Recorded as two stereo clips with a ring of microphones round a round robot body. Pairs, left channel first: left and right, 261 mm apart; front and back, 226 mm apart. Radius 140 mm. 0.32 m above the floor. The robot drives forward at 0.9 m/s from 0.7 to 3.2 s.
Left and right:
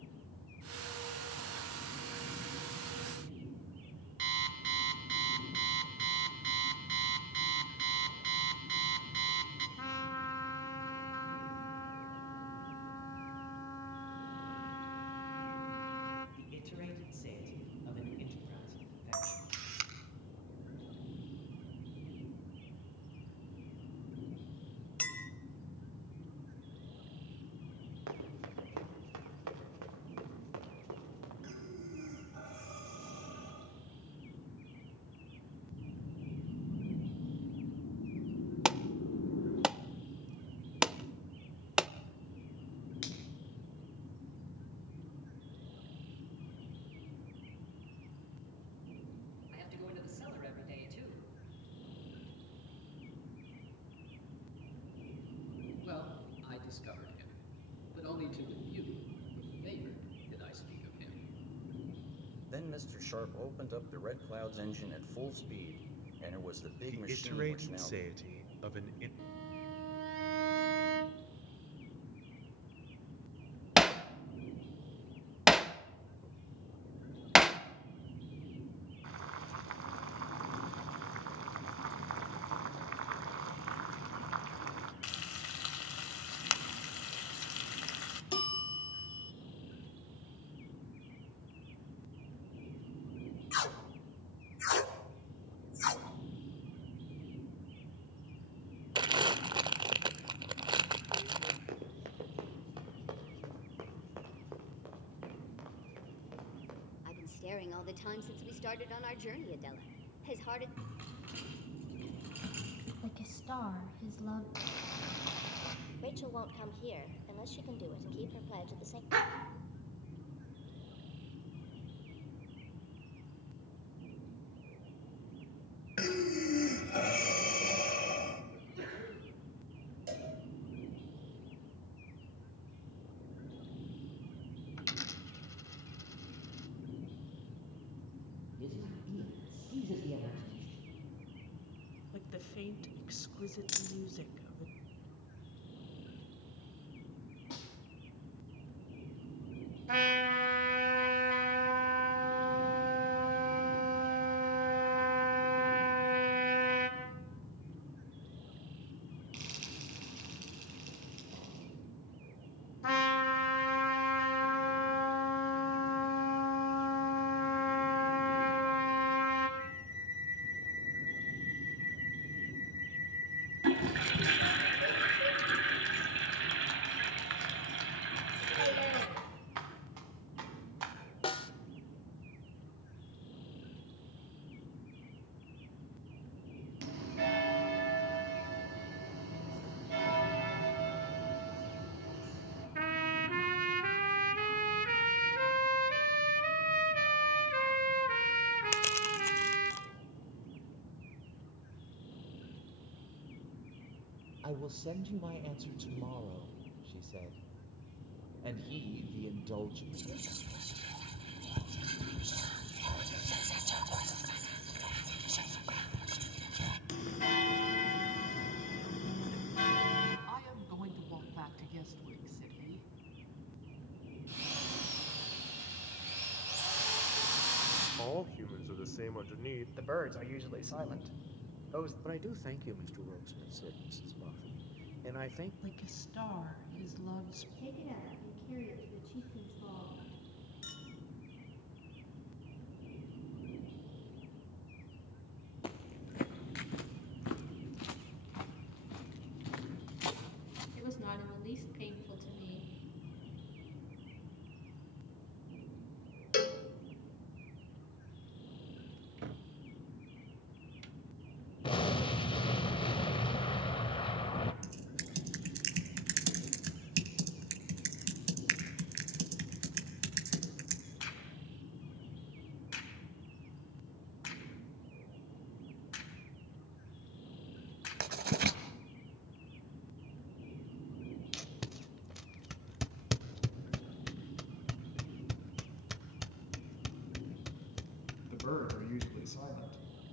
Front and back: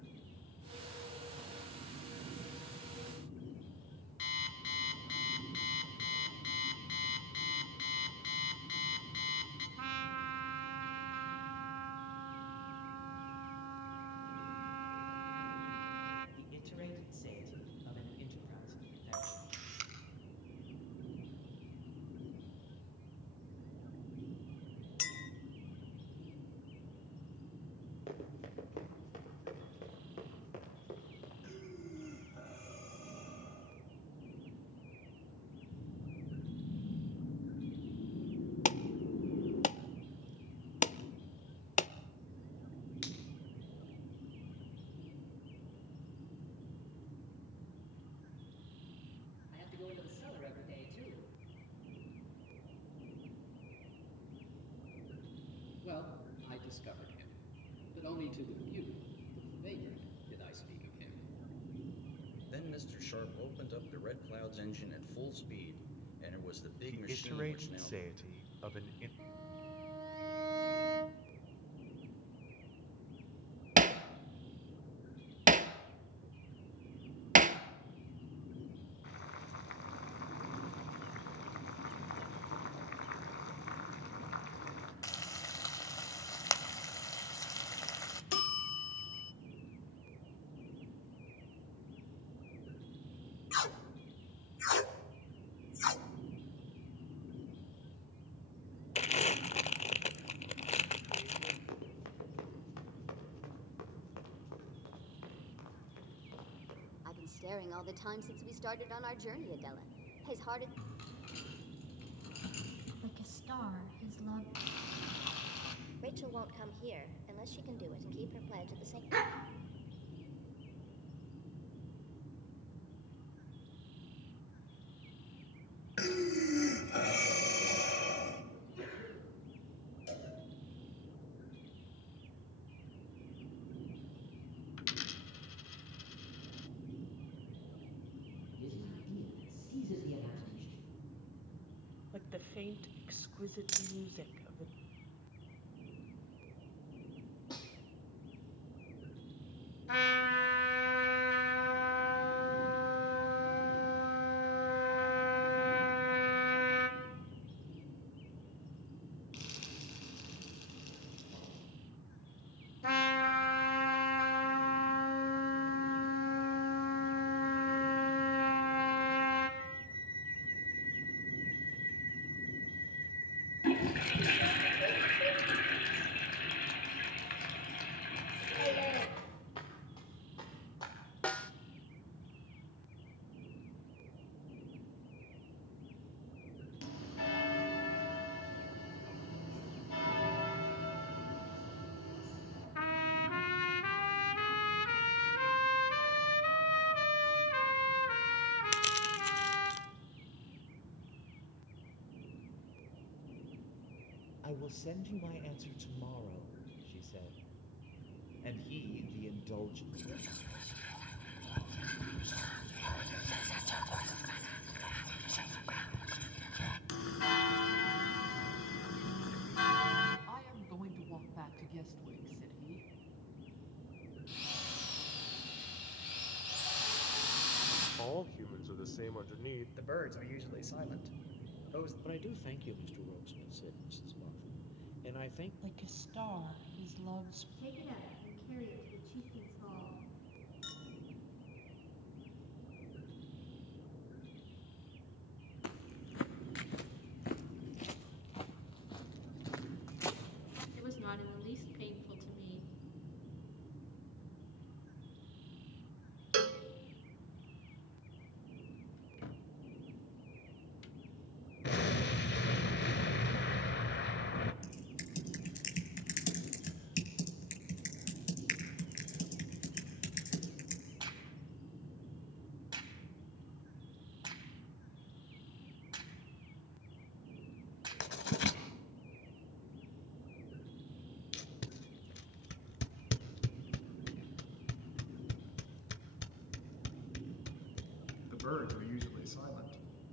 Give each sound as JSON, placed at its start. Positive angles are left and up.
{"t": 4.2, "sound": "an alarm clock", "azimuth_deg": -45, "distance_m": 2.5}
{"t": 9.8, "sound": "a trumpet", "azimuth_deg": 170, "distance_m": 0.9}
{"t": 16.4, "sound": "a man speaking", "azimuth_deg": 35, "distance_m": 8.5}
{"t": 19.1, "sound": "a camera shutter", "azimuth_deg": -115, "distance_m": 2.0}
{"t": 25.0, "sound": "a clink", "azimuth_deg": 5, "distance_m": 1.1}
{"t": 28.1, "sound": "running footsteps", "azimuth_deg": -70, "distance_m": 4.0}
{"t": 31.4, "sound": "breathing", "azimuth_deg": -70, "distance_m": 7.0}
{"t": 35.7, "sound": "a whoosh", "azimuth_deg": 50, "distance_m": 0.6}
{"t": 38.6, "sound": "an alarm", "azimuth_deg": -5, "distance_m": 0.6}
{"t": 43.0, "sound": "a finger snap", "azimuth_deg": 40, "distance_m": 3.5}
{"t": 49.5, "sound": "a man speaking", "azimuth_deg": -65, "distance_m": 9.0}
{"t": 55.8, "sound": "a man speaking", "azimuth_deg": 55, "distance_m": 6.0}
{"t": 62.5, "sound": "a man speaking", "azimuth_deg": -15, "distance_m": 1.7}
{"t": 66.9, "sound": "a man speaking", "azimuth_deg": -100, "distance_m": 1.1}
{"t": 69.2, "sound": "a violin", "azimuth_deg": -110, "distance_m": 0.7}
{"t": 73.8, "sound": "hammering", "azimuth_deg": -175, "distance_m": 0.8}
{"t": 79.0, "sound": "boiling", "azimuth_deg": -50, "distance_m": 1.9}
{"t": 85.0, "sound": "frying", "azimuth_deg": 75, "distance_m": 1.4}
{"t": 88.3, "sound": "a bell", "azimuth_deg": 15, "distance_m": 0.6}
{"t": 93.5, "sound": "tape being pulled", "azimuth_deg": 40, "distance_m": 0.8}
{"t": 99.0, "sound": "crumpling", "azimuth_deg": -30, "distance_m": 0.7}
{"t": 101.7, "sound": "running footsteps", "azimuth_deg": -30, "distance_m": 2.5}
{"t": 107.0, "sound": "a woman speaking", "azimuth_deg": 120, "distance_m": 1.2}
{"t": 110.8, "sound": "a rattle", "azimuth_deg": -5, "distance_m": 6.5}
{"t": 113.0, "sound": "a woman speaking", "azimuth_deg": 160, "distance_m": 3.0}
{"t": 114.5, "sound": "frying", "azimuth_deg": 15, "distance_m": 3.0}
{"t": 116.0, "sound": "a woman speaking", "azimuth_deg": 145, "distance_m": 1.7}
{"t": 119.1, "sound": "a dog barking", "azimuth_deg": -125, "distance_m": 1.9}
{"t": 126.0, "sound": "breathing", "azimuth_deg": 35, "distance_m": 2.5}
{"t": 128.5, "sound": "a sneeze", "azimuth_deg": -40, "distance_m": 5.0}
{"t": 130.1, "sound": "a cowbell", "azimuth_deg": -30, "distance_m": 5.0}
{"t": 134.8, "sound": "a dropped coin", "azimuth_deg": 10, "distance_m": 0.8}
{"t": 138.6, "sound": "a man speaking", "azimuth_deg": -5, "distance_m": 8.5}
{"t": 142.1, "sound": "a woman speaking", "azimuth_deg": 100, "distance_m": 1.8}
{"t": 143.7, "sound": "a dropped coin", "azimuth_deg": 140, "distance_m": 0.8}
{"t": 147.5, "sound": "a snare drum", "azimuth_deg": 70, "distance_m": 4.5}
{"t": 149.9, "sound": "a trumpet", "azimuth_deg": -35, "distance_m": 2.5}
{"t": 159.3, "sound": "frying", "azimuth_deg": -30, "distance_m": 8.5}
{"t": 162.8, "sound": "a trumpet", "azimuth_deg": 50, "distance_m": 3.5}
{"t": 169.6, "sound": "a flute", "azimuth_deg": 70, "distance_m": 5.0}
{"t": 173.6, "sound": "a toilet flushing", "azimuth_deg": -50, "distance_m": 2.5}
{"t": 179.2, "sound": "footsteps", "azimuth_deg": -70, "distance_m": 3.0}
{"t": 181.2, "sound": "a snare drum", "azimuth_deg": 75, "distance_m": 1.4}
{"t": 186.8, "sound": "a bell", "azimuth_deg": -40, "distance_m": 5.0}
{"t": 192.8, "sound": "a trumpet", "azimuth_deg": -30, "distance_m": 1.5}
{"t": 198.7, "sound": "crushing", "azimuth_deg": 10, "distance_m": 0.7}
{"t": 204.4, "sound": "a man speaking", "azimuth_deg": -30, "distance_m": 1.1}
{"t": 209.9, "sound": "whispering", "azimuth_deg": -75, "distance_m": 0.9}
{"t": 216.9, "sound": "a bell", "azimuth_deg": 25, "distance_m": 1.2}
{"t": 220.3, "sound": "a woman speaking", "azimuth_deg": -90, "distance_m": 3.0}
{"t": 224.3, "sound": "a drill", "azimuth_deg": -10, "distance_m": 9.0}
{"t": 228.0, "sound": "a man speaking", "azimuth_deg": 30, "distance_m": 0.8}
{"t": 229.8, "sound": "a man speaking", "azimuth_deg": -5, "distance_m": 1.7}
{"t": 232.0, "sound": "a man speaking", "azimuth_deg": -25, "distance_m": 0.9}
{"t": 235.6, "sound": "a woman speaking", "azimuth_deg": 120, "distance_m": 2.5}
{"t": 237.6, "sound": "a woman speaking", "azimuth_deg": 25, "distance_m": 4.5}
{"t": 240.6, "sound": "a clink", "azimuth_deg": 30, "distance_m": 4.0}
{"t": 245.6, "sound": "footsteps", "azimuth_deg": 20, "distance_m": 1.7}
{"t": 250.8, "sound": "a woman speaking", "azimuth_deg": 30, "distance_m": 4.0}
{"t": 256.3, "sound": "a cowbell", "azimuth_deg": 150, "distance_m": 1.0}
{"t": 259.0, "sound": "a cupboard door", "azimuth_deg": -40, "distance_m": 0.5}
{"t": 261.6, "sound": "an explosion", "azimuth_deg": 25, "distance_m": 1.2}
{"t": 264.6, "sound": "typing on a keyboard", "azimuth_deg": -60, "distance_m": 1.9}
{"t": 271.0, "sound": "a crack", "azimuth_deg": 110, "distance_m": 2.5}
{"t": 278.0, "sound": "writing", "azimuth_deg": -40, "distance_m": 1.4}
{"t": 281.3, "sound": "tape being pulled", "azimuth_deg": 0, "distance_m": 1.5}
{"t": 288.3, "sound": "a man speaking", "azimuth_deg": 25, "distance_m": 3.5}